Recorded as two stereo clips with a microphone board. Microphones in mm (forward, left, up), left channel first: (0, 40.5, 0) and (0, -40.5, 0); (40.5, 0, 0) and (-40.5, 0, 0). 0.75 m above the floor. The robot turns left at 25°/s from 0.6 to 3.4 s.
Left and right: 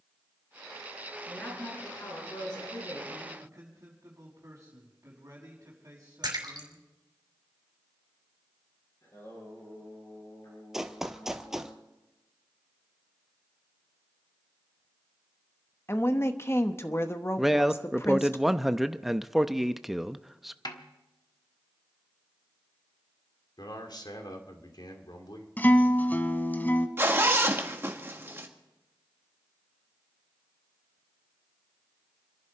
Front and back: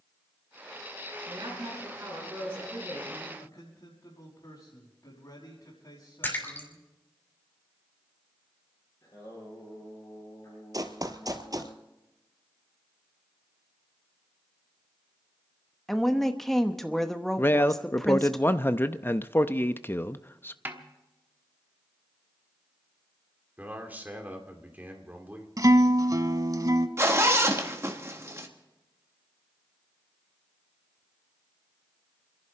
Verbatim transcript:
Mathematical power grows every day. Only a contemptible person, but ready to face suffering. And when they came to where the rope Rael was, the reported prince... one hundred forty-eight killed. Gunnar sat up and began grumbling.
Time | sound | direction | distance
1.3 | a woman speaking | 150° left | 8 m
3.4 | a man speaking | 35° right | 5.5 m
6.2 | a splash | 65° right | 2.5 m
9.0 | singing | 45° left | 8.5 m
10.7 | running footsteps | 170° right | 1.0 m
15.9 | a woman speaking | 85° left | 1.0 m
17.4 | a man speaking | 5° right | 0.5 m
20.6 | a snare drum | 115° left | 1.2 m
23.6 | a man speaking | 110° left | 2.5 m
25.6 | a guitar | 155° left | 0.9 m
27.0 | a zipper | 140° right | 1.5 m